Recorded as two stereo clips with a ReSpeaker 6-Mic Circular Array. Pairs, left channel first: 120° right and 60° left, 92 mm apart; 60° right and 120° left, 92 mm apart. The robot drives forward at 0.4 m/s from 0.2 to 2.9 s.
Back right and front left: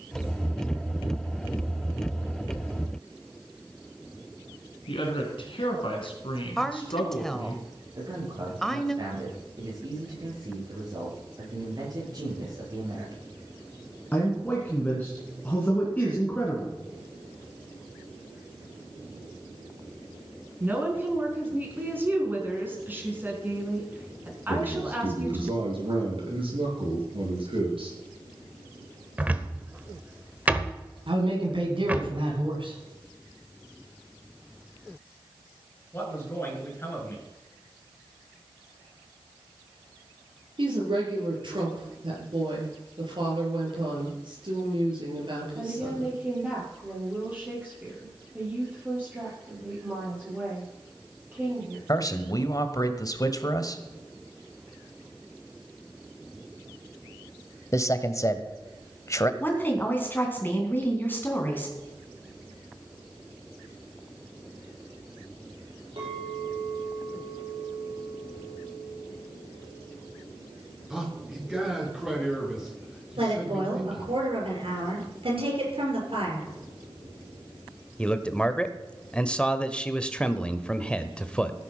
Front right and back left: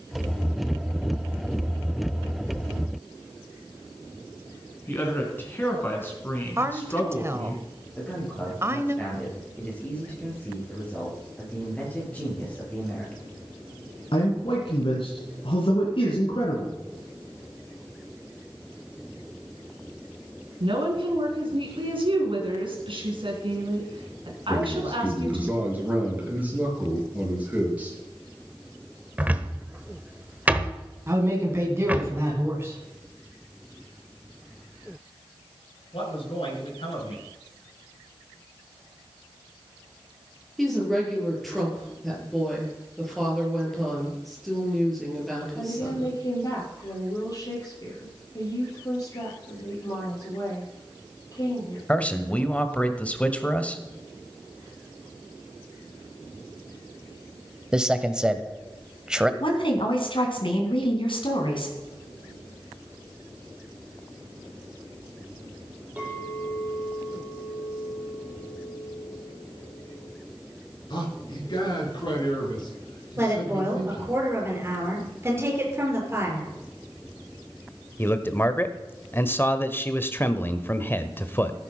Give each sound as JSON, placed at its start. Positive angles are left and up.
{"t": 4.9, "sound": "a man speaking", "azimuth_deg": -125, "distance_m": 3.0}
{"t": 6.6, "sound": "a woman speaking", "azimuth_deg": 155, "distance_m": 1.1}
{"t": 8.0, "sound": "a man speaking", "azimuth_deg": 15, "distance_m": 8.0}
{"t": 14.1, "sound": "a man speaking", "azimuth_deg": -50, "distance_m": 3.0}
{"t": 20.6, "sound": "a woman speaking", "azimuth_deg": 125, "distance_m": 4.0}
{"t": 24.5, "sound": "a man speaking", "azimuth_deg": 45, "distance_m": 6.0}
{"t": 29.2, "sound": "a cupboard door", "azimuth_deg": 90, "distance_m": 1.2}
{"t": 31.1, "sound": "a man speaking", "azimuth_deg": 60, "distance_m": 3.0}
{"t": 35.9, "sound": "a man speaking", "azimuth_deg": -60, "distance_m": 5.5}
{"t": 40.6, "sound": "a woman speaking", "azimuth_deg": 30, "distance_m": 6.0}
{"t": 45.6, "sound": "a woman speaking", "azimuth_deg": -10, "distance_m": 7.5}
{"t": 51.9, "sound": "a man speaking", "azimuth_deg": -130, "distance_m": 1.5}
{"t": 57.7, "sound": "a man speaking", "azimuth_deg": -160, "distance_m": 1.3}
{"t": 59.4, "sound": "a woman speaking", "azimuth_deg": -55, "distance_m": 3.5}
{"t": 66.0, "sound": "a clink", "azimuth_deg": 45, "distance_m": 7.5}
{"t": 70.9, "sound": "a man speaking", "azimuth_deg": -25, "distance_m": 5.5}
{"t": 73.2, "sound": "a woman speaking", "azimuth_deg": 55, "distance_m": 6.0}
{"t": 78.0, "sound": "a man speaking", "azimuth_deg": -60, "distance_m": 1.0}